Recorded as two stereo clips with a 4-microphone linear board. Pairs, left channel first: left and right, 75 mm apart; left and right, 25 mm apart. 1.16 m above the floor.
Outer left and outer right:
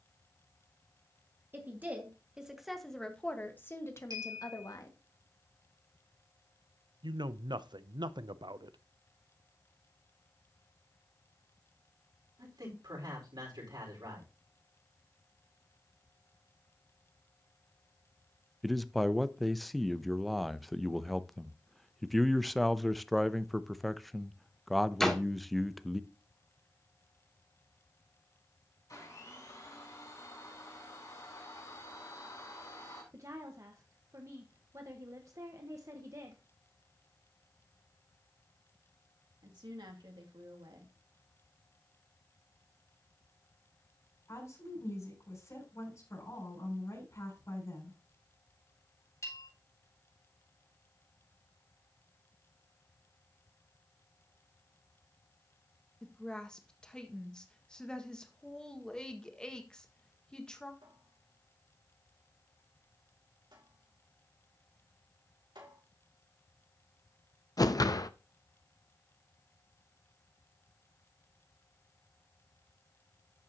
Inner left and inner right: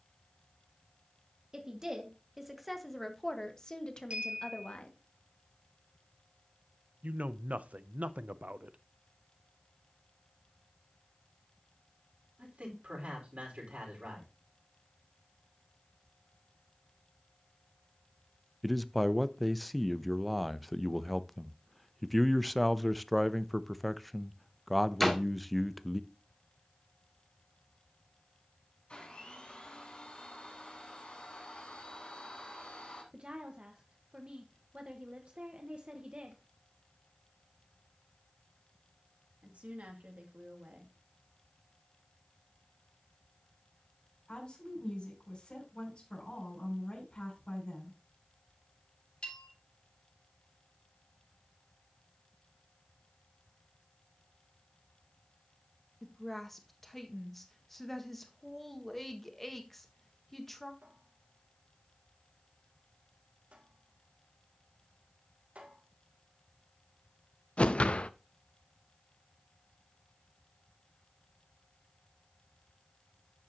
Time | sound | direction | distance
1.5 | a woman speaking | 30° right (ahead or behind) | 1.8 m
4.1 | a clink | 50° right (ahead or behind) | 1.9 m
7.0 | a man speaking | 80° right | 0.5 m
12.4 | a man speaking | 65° right (ahead or behind) | 4.5 m
18.6 | a man speaking | centre (ahead or behind) | 0.5 m
25.0 | a door slam | 5° left (ahead or behind) | 1.9 m
28.9 | a blender | 50° left (ahead or behind) | 5.5 m
33.1 | a woman speaking | 45° right (ahead or behind) | 1.2 m
39.4 | a woman speaking | 75° right (ahead or behind) | 2.5 m
44.3 | a woman speaking | 40° left (ahead or behind) | 6.5 m
49.2 | a bell | 40° left (ahead or behind) | 6 m
56.0 | a woman speaking | 10° left (ahead or behind) | 1.6 m
60.8 | a cupboard door | 80° right | 3 m
67.6 | a whoosh | 55° left (ahead or behind) | 0.6 m